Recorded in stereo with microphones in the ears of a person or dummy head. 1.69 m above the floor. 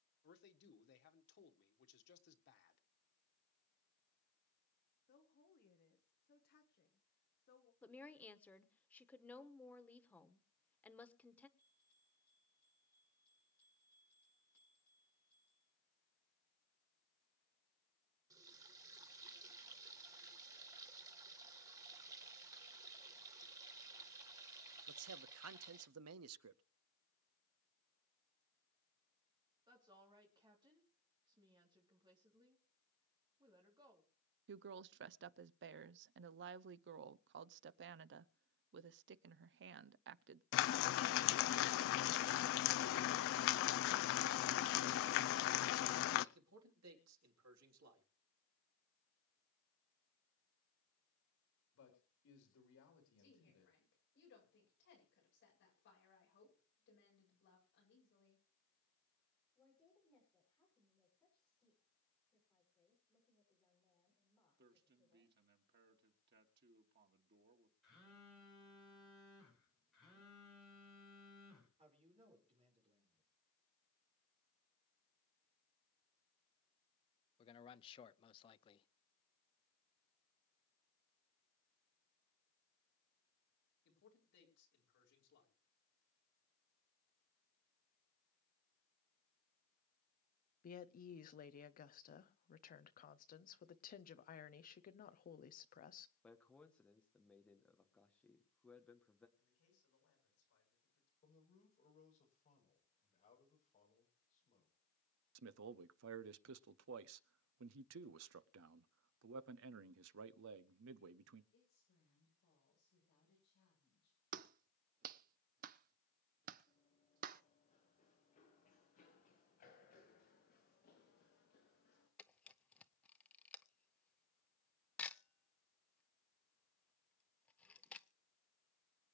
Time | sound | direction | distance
0.2 | a man speaking | 60° left (ahead or behind) | 1.5 m
5.1 | a woman speaking | 50° left (ahead or behind) | 1.5 m
7.8 | a woman speaking | 10° left (ahead or behind) | 1.2 m
11.6 | a bell | 10° left (ahead or behind) | 7 m
18.3 | a running tap | 20° right (ahead or behind) | 1.5 m
24.9 | a man speaking | 80° right | 0.7 m
29.7 | a woman speaking | 20° right (ahead or behind) | 3 m
34.5 | a woman speaking | 60° right (ahead or behind) | 0.5 m
40.5 | frying | 60° left (ahead or behind) | 0.6 m
46.4 | a man speaking | 80° right | 3.5 m
51.7 | a man speaking | 85° left | 4 m
53.2 | a woman speaking | 55° left (ahead or behind) | 8 m
59.5 | a woman speaking | 15° left (ahead or behind) | 6.5 m
64.6 | a man speaking | 55° right (ahead or behind) | 2 m
67.8 | a phone buzzing | 5° left (ahead or behind) | 6 m
71.8 | a man speaking | 25° right (ahead or behind) | 4.5 m
77.4 | a man speaking | 30° left (ahead or behind) | 0.6 m
83.8 | a man speaking | 60° left (ahead or behind) | 4.5 m
90.6 | a woman speaking | 40° left (ahead or behind) | 0.8 m
96.2 | a man speaking | 10° left (ahead or behind) | 1.0 m
99.4 | a man speaking | 70° left (ahead or behind) | 9.5 m
101.2 | a man speaking | 35° left (ahead or behind) | 7 m
105.3 | a man speaking | 60° right (ahead or behind) | 0.6 m
111.5 | a woman speaking | 50° left (ahead or behind) | 8 m
114.3 | a clap | 45° right (ahead or behind) | 0.6 m
116.7 | running footsteps | 30° left (ahead or behind) | 5 m
122.2 | a camera shutter | 10° left (ahead or behind) | 0.6 m